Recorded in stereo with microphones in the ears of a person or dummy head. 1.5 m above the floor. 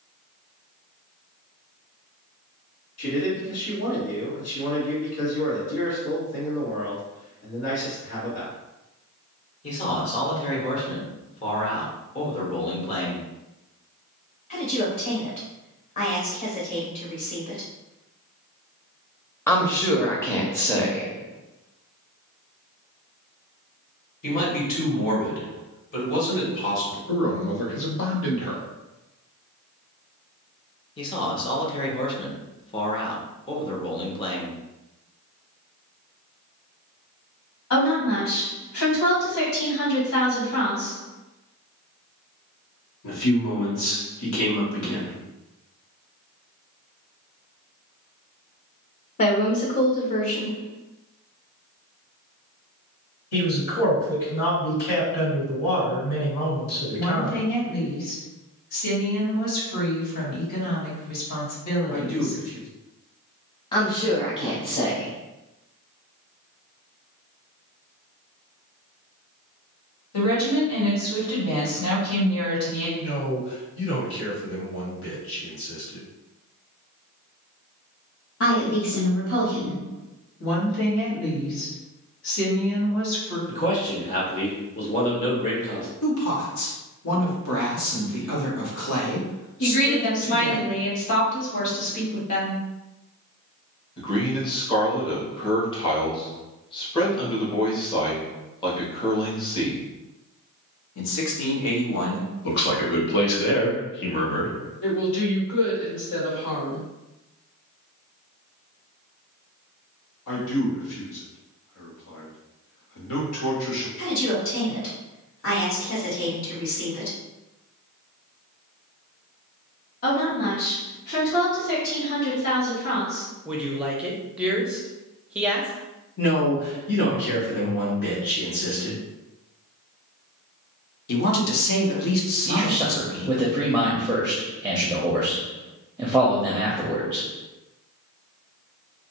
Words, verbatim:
She did it because she wanted you, and she wanted you because you are the dearest little thing in the world, and the nicest to have about. He saw a solitary horseman, far out over the rolling plain. How did you obtain it? I asked, hesitating to receive it. I'm sure I can't say. He might be too morbid, but wasn't it possible? Her own mother has abandoned her. He saw a solitary horseman, far out over the rolling plain. Oh, not much. From twelve to thirteen hundred thousand francs. In a few moments, he came up again. By whimsical diversion. He was a corpse that cannot be kept under the water many moments at a time. One thing at least, Simeon was free from economic responsibilities. I do, if you... I'm sure I can't say. The regiment in its swift advance now came nearer to the enemy. No, you don't care for them one bit, she insisted. I at least am a Republican. One thing at least, Simeon was free. The question, happily, was one of no great consequence. Two pots, one of brass and the other of clay. He greeted them smilingly and stopped his horse to speak with them. The green and scarlet of curved tiles spread under the boy's sight like a curling sea. In sixteen eighty-one, looks like a good place there, he murmured. It will do you good instead of harm. I do refuse it, I replied. And no torture shall... How did you obtain it? I asked, hesitating to receive it. Oh, not much. From twelve to thirteen hundred thousand francs. Would you like it, dearest? He asked. No, you don't care for them one bit, she insisted. He wanted to save at least some. You should suffer with a free mind first, answered the horse, and follow them afterwards.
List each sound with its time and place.
3.0 s a man speaking: 85° left, 1.6 m
9.6 s a man speaking: 35° left (ahead or behind), 1.2 m
14.5 s a woman speaking: 35° left (ahead or behind), 0.9 m
19.5 s a woman speaking: 10° left (ahead or behind), 0.6 m
24.2 s a man speaking: 45° left (ahead or behind), 1.4 m
27.1 s a man speaking: 70° left (ahead or behind), 0.9 m
31.0 s a man speaking: 25° left (ahead or behind), 0.8 m
37.7 s a woman speaking: 80° left, 1.5 m
43.0 s a man speaking: 75° left (ahead or behind), 1.0 m
49.2 s a woman speaking: 35° left (ahead or behind), 0.7 m
53.3 s a man speaking: 70° left (ahead or behind), 1.8 m
57.0 s a woman speaking: 50° left (ahead or behind), 1.5 m
61.9 s a man speaking: 70° left (ahead or behind), 1.1 m
63.7 s a woman speaking: 20° left (ahead or behind), 0.8 m
70.1 s a woman speaking: 75° left (ahead or behind), 1.8 m
73.0 s a man speaking: 70° left (ahead or behind), 1.7 m
78.4 s a woman speaking: 65° left (ahead or behind), 1.0 m
80.4 s a woman speaking: 65° left (ahead or behind), 1.3 m
83.5 s a man speaking: 40° left (ahead or behind), 1.4 m
86.0 s a woman speaking: 80° left, 1.1 m
89.6 s a woman speaking: 40° left (ahead or behind), 1.1 m
94.0 s a man speaking: 25° left (ahead or behind), 0.9 m
101.0 s a man speaking: 80° left, 0.8 m
102.4 s a man speaking: 60° left (ahead or behind), 0.8 m
104.8 s a woman speaking: 80° left, 1.6 m
110.3 s a man speaking: 75° left (ahead or behind), 1.0 m
114.0 s a woman speaking: 70° left (ahead or behind), 1.5 m
120.0 s a woman speaking: 45° left (ahead or behind), 1.0 m
123.5 s a woman speaking: 5° right (ahead or behind), 0.6 m
126.2 s a man speaking: 55° left (ahead or behind), 0.7 m
131.1 s a woman speaking: 50° left (ahead or behind), 0.8 m
132.4 s a man speaking: 5° right (ahead or behind), 0.5 m